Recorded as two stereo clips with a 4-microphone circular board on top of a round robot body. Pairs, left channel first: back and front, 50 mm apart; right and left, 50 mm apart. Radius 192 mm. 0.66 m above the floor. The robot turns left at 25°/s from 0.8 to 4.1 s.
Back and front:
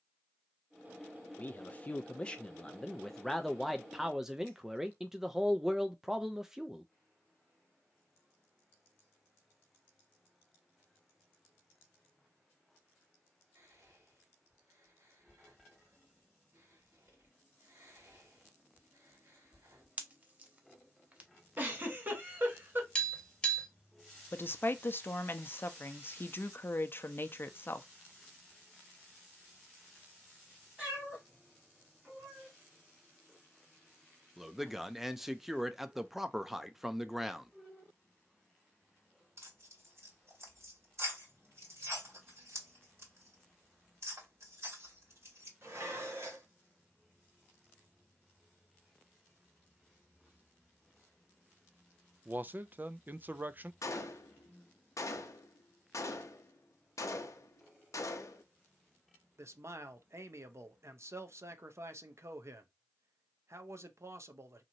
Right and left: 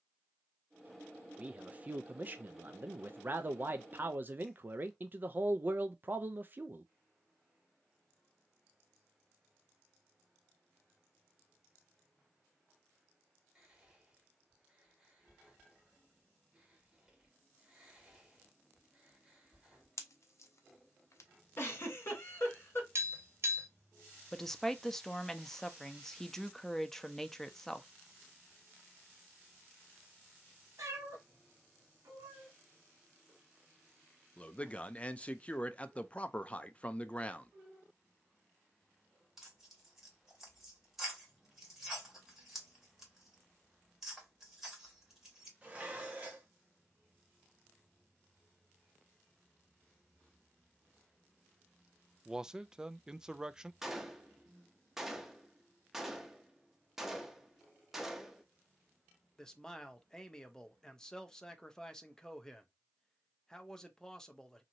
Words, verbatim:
We have a fuel commission in London with rather wide powers of inquiry into the whole world problem of fuel. But despite the storm and his sufferings, he drew courage from nature itself. Load the gun and secure it at the proper height from the ground. Was it an insurrection? This mild, amiable, and self-sacrificing Cohen. How was it possible that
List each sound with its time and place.
1.4 s a man speaking: 140° left, 0.6 m; by 6.9 s 75° left, 0.6 m
13.6 s whispering: 15° left, 2.0 m
20.0 s a pop: 65° right, 0.7 m
21.6 s a giggle: 50° right, 1.9 m
22.9 s tapping: 105° left, 1.3 m
24.3 s a woman speaking: 170° right, 0.7 m
30.8 s a cat meowing: 70° left, 1.4 m
34.4 s a man speaking: 80° right, 0.7 m
39.4 s tearing paper: 10° left, 2 m
45.6 s dishes clattering: 30° left, 1.2 m
52.2 s a man speaking: 20° left, 0.5 m
53.8 s a gunshot: 175° left, 0.6 m
59.4 s a man speaking: 10° right, 0.7 m